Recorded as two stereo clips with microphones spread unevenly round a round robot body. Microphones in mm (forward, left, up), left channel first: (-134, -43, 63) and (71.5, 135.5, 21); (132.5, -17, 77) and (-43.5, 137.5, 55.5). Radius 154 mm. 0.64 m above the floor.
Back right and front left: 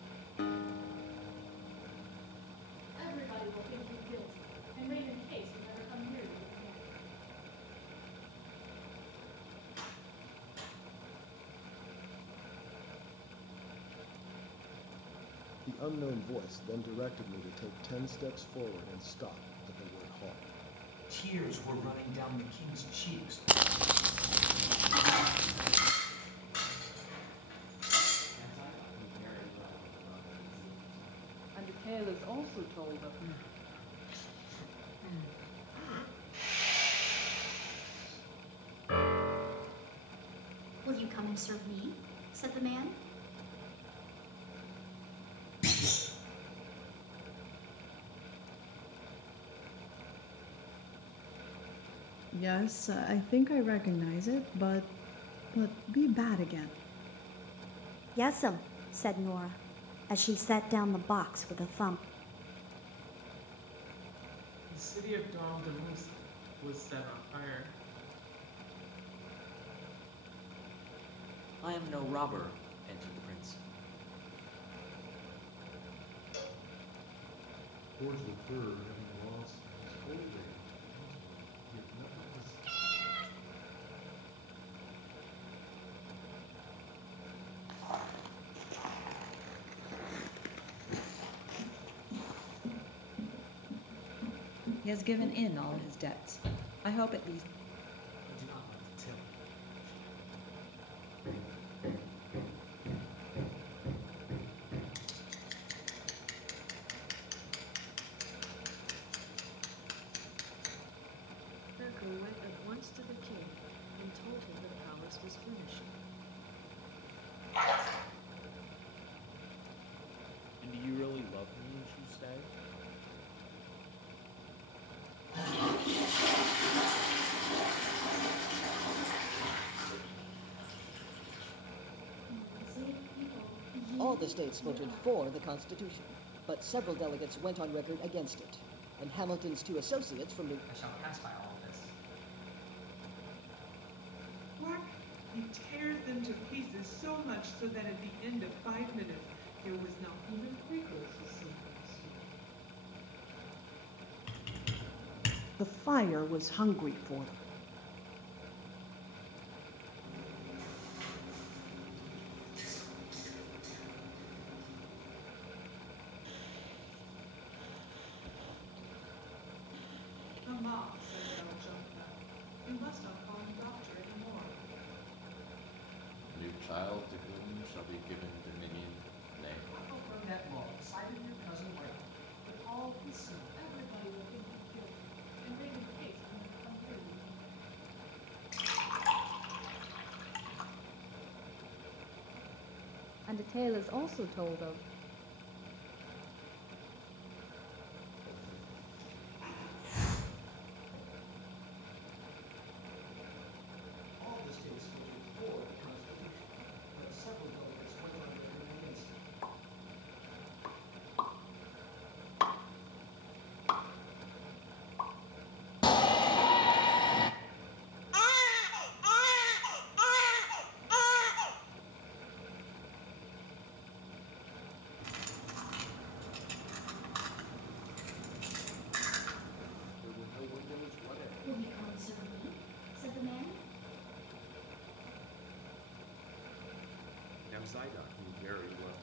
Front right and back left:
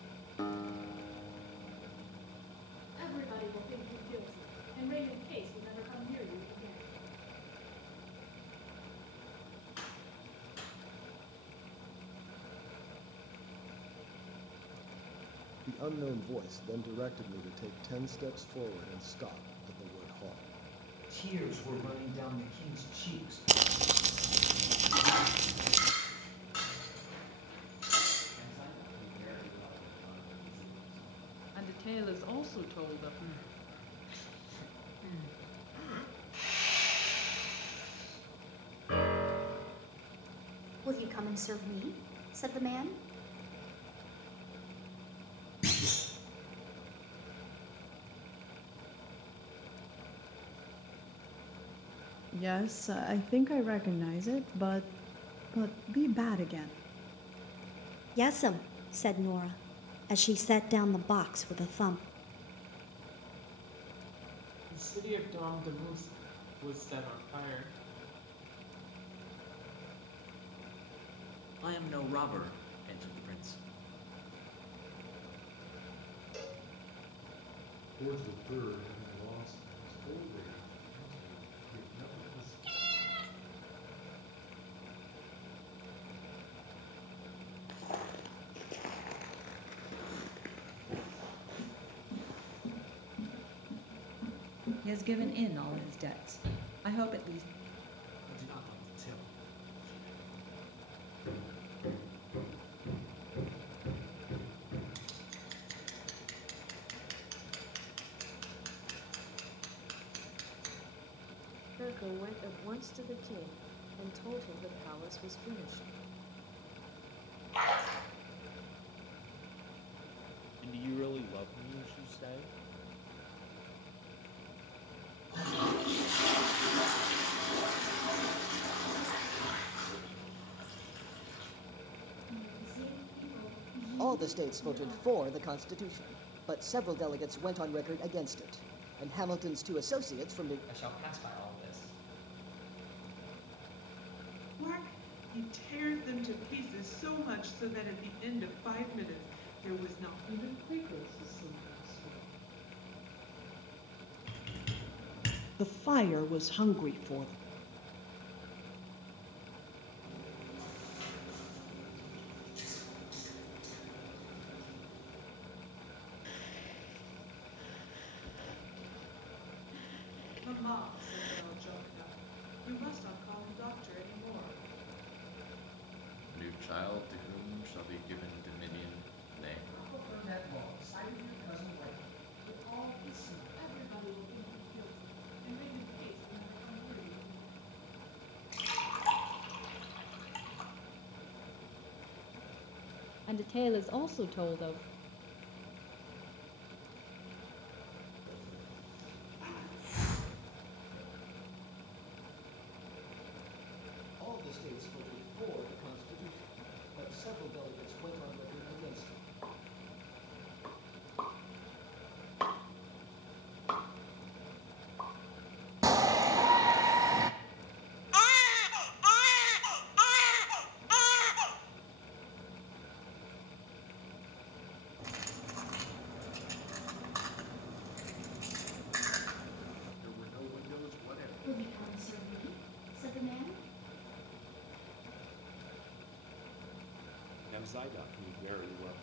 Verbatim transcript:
Everybody will think you're guilty, and Raymond Case will never come near you again. The unknown voice then directed me to take ten steps forward and stop at the word halt. Tears were running down the king's cheeks. And the tale is also told of me. Will you come and serve me? Said the man. Yes, uh, I think I recognize it, but, but be bad again. Yes'm, said Nora, as she set down the box with a thump. The city of Dom de Mousse was set on fire. I am no robber, answered the prince. George the Third, having lost in his old age the intellect he had never possessed. He has given in all his debts. I hope at least... I do not like to tell you, she added. Ferko went at once to the king and told him the palace was finished. And do you really love me, as you say? All the states voted for the Constitution, but several delegates went on record against it, and Hamilton's two associates from the... I shall pass by all of this. Mark, he tears them to pieces so much so that at the end of five minutes, there was not even Quaker society. The fire was hungry for them. Mamma, said Valjochna, you must not call him doctor anymore. A new child to whom shall be given dominion, nay. Otto Burnett Law sided your cousin Raymond, but all is seen. Everybody will think you guilty, and Raymond Case will never come near you again. And a tale is also told of all the states voted for the Constitution, but several delegates went on record against it. There were no windows whatever. Will you come and serve me? Said the man. Now Zidoc knew very well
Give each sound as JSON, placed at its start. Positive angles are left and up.
{"t": 0.4, "sound": "a guitar", "azimuth_deg": -115, "distance_m": 0.7}
{"t": 3.0, "sound": "a woman speaking", "azimuth_deg": -50, "distance_m": 7.5}
{"t": 9.8, "sound": "a gunshot", "azimuth_deg": -25, "distance_m": 5.0}
{"t": 15.7, "sound": "a man speaking", "azimuth_deg": 145, "distance_m": 0.6}
{"t": 21.1, "sound": "a man speaking", "azimuth_deg": -120, "distance_m": 3.0}
{"t": 23.5, "sound": "crumpling", "azimuth_deg": 110, "distance_m": 0.6}
{"t": 24.9, "sound": "dishes clattering", "azimuth_deg": -85, "distance_m": 5.5}
{"t": 28.3, "sound": "a man speaking", "azimuth_deg": -55, "distance_m": 5.5}
{"t": 31.6, "sound": "a woman speaking", "azimuth_deg": -35, "distance_m": 0.9}
{"t": 33.2, "sound": "crying", "azimuth_deg": -90, "distance_m": 0.9}
{"t": 36.3, "sound": "sawing", "azimuth_deg": -25, "distance_m": 6.5}
{"t": 38.9, "sound": "a piano", "azimuth_deg": -85, "distance_m": 7.0}
{"t": 40.9, "sound": "a woman speaking", "azimuth_deg": 60, "distance_m": 1.9}
{"t": 45.6, "sound": "a clunk", "azimuth_deg": -100, "distance_m": 6.0}
{"t": 52.3, "sound": "a woman speaking", "azimuth_deg": -145, "distance_m": 0.5}
{"t": 58.2, "sound": "a woman speaking", "azimuth_deg": -45, "distance_m": 0.5}
{"t": 64.7, "sound": "a woman speaking", "azimuth_deg": 75, "distance_m": 2.5}
{"t": 71.6, "sound": "a man speaking", "azimuth_deg": -40, "distance_m": 1.4}
{"t": 76.3, "sound": "a cowbell", "azimuth_deg": -135, "distance_m": 1.6}
{"t": 78.0, "sound": "a man speaking", "azimuth_deg": -85, "distance_m": 2.5}
{"t": 82.6, "sound": "a cat meowing", "azimuth_deg": 70, "distance_m": 1.3}
{"t": 87.7, "sound": "footsteps", "azimuth_deg": 10, "distance_m": 1.8}
{"t": 91.6, "sound": "footsteps", "azimuth_deg": -10, "distance_m": 2.5}
{"t": 94.8, "sound": "a woman speaking", "azimuth_deg": 165, "distance_m": 1.0}
{"t": 96.4, "sound": "a shout", "azimuth_deg": 150, "distance_m": 1.8}
{"t": 98.2, "sound": "a man speaking", "azimuth_deg": -85, "distance_m": 2.0}
{"t": 101.2, "sound": "hammering", "azimuth_deg": -45, "distance_m": 4.5}
{"t": 105.0, "sound": "scissors", "azimuth_deg": 165, "distance_m": 1.8}
{"t": 111.8, "sound": "a woman speaking", "azimuth_deg": 65, "distance_m": 1.1}
{"t": 117.5, "sound": "a splash", "azimuth_deg": -80, "distance_m": 3.5}
{"t": 120.6, "sound": "a man speaking", "azimuth_deg": -85, "distance_m": 0.6}
{"t": 125.3, "sound": "a toilet flushing", "azimuth_deg": -75, "distance_m": 5.0}
{"t": 132.3, "sound": "a woman speaking", "azimuth_deg": -30, "distance_m": 3.5}
{"t": 134.0, "sound": "a man speaking", "azimuth_deg": 85, "distance_m": 0.6}
{"t": 140.7, "sound": "a man speaking", "azimuth_deg": 20, "distance_m": 4.0}
{"t": 144.6, "sound": "a woman speaking", "azimuth_deg": -10, "distance_m": 2.0}
{"t": 150.3, "sound": "a woman speaking", "azimuth_deg": -20, "distance_m": 4.0}
{"t": 154.3, "sound": "typing on a keyboard", "azimuth_deg": -95, "distance_m": 1.8}
{"t": 155.6, "sound": "a woman speaking", "azimuth_deg": -50, "distance_m": 0.6}
{"t": 160.0, "sound": "chewing", "azimuth_deg": 25, "distance_m": 4.5}
{"t": 166.2, "sound": "whispering", "azimuth_deg": 5, "distance_m": 0.7}
{"t": 170.4, "sound": "a woman speaking", "azimuth_deg": -5, "distance_m": 3.0}
{"t": 176.3, "sound": "a man speaking", "azimuth_deg": -60, "distance_m": 1.5}
{"t": 179.7, "sound": "a man speaking", "azimuth_deg": -100, "distance_m": 5.5}
{"t": 183.6, "sound": "a woman speaking", "azimuth_deg": -75, "distance_m": 7.5}
{"t": 188.5, "sound": "a splash", "azimuth_deg": -105, "distance_m": 1.3}
{"t": 193.3, "sound": "a woman speaking", "azimuth_deg": 0, "distance_m": 0.5}
{"t": 198.3, "sound": "a hiss", "azimuth_deg": -55, "distance_m": 3.5}
{"t": 204.2, "sound": "a man speaking", "azimuth_deg": 25, "distance_m": 4.5}
{"t": 209.4, "sound": "a pop", "azimuth_deg": -130, "distance_m": 1.5}
{"t": 215.8, "sound": "a shout", "azimuth_deg": 150, "distance_m": 0.6}
{"t": 218.1, "sound": "a baby crying", "azimuth_deg": -65, "distance_m": 0.6}
{"t": 225.0, "sound": "cutlery clinking", "azimuth_deg": 60, "distance_m": 2.0}
{"t": 230.0, "sound": "a man speaking", "azimuth_deg": -65, "distance_m": 1.7}
{"t": 231.4, "sound": "a woman speaking", "azimuth_deg": -55, "distance_m": 5.5}
{"t": 237.5, "sound": "a man speaking", "azimuth_deg": 80, "distance_m": 1.4}